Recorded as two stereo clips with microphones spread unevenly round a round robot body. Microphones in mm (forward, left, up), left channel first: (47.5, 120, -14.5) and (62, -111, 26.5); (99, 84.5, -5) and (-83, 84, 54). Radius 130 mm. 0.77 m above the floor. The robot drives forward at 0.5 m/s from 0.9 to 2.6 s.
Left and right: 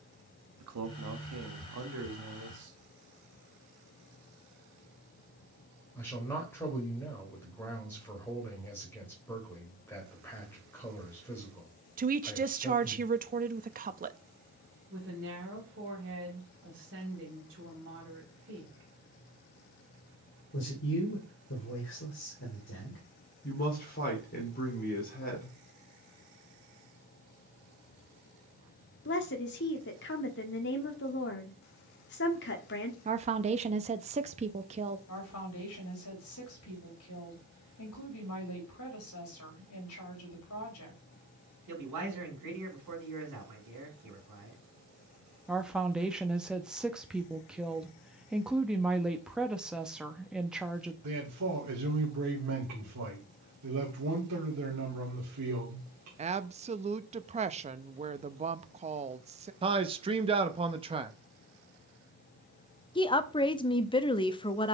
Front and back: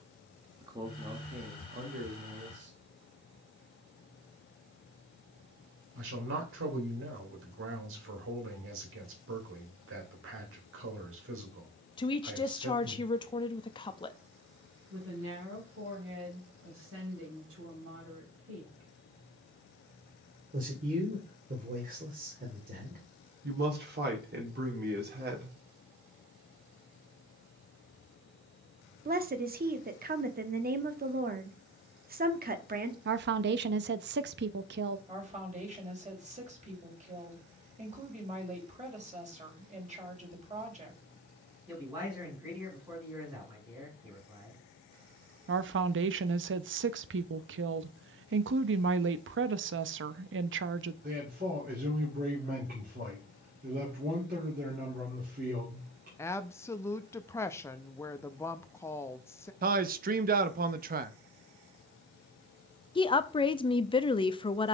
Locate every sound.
0.6 s a man speaking: 100° right, 1.3 m; by 2.8 s 135° right, 1.6 m
6.0 s a man speaking: 175° left, 3 m
12.0 s a woman speaking: 35° right, 0.8 m
14.9 s a woman speaking: 140° right, 3 m
20.5 s a man speaking: 135° left, 2.5 m
23.4 s a man speaking: 145° left, 3 m
29.1 s a woman speaking: 135° left, 1.3 m
33.0 s a woman speaking: 150° right, 0.5 m
35.1 s a woman speaking: 125° left, 3.5 m
41.7 s a man speaking: 95° right, 3.5 m
45.5 s a woman speaking: straight behind, 0.6 m
51.0 s a man speaking: 120° right, 2.5 m
56.2 s a woman speaking: 30° right, 0.6 m
59.6 s a man speaking: 150° right, 0.6 m
63.0 s a woman speaking: 40° left, 0.7 m